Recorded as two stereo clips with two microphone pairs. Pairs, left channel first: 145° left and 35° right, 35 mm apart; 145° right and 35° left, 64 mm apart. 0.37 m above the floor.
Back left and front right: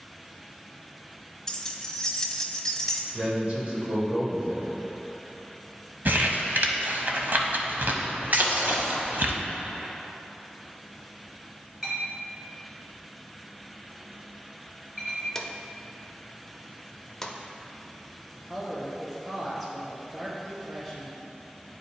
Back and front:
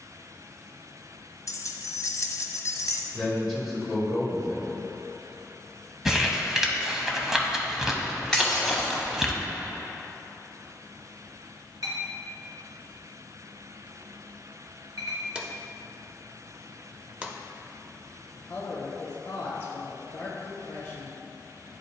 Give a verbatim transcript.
Then took the cloak off of him. Covered with thoughts from a dark depression.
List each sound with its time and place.
1.5 s keys jangling: 140° right, 0.9 m
3.1 s a man speaking: 55° right, 1.4 m
6.0 s crumpling: 50° right, 0.8 m
8.3 s breaking glass: 65° right, 1.7 m
11.8 s a clink: 40° left, 2 m
15.3 s a drawer: 70° left, 0.6 m
18.3 s a woman speaking: 135° right, 1.4 m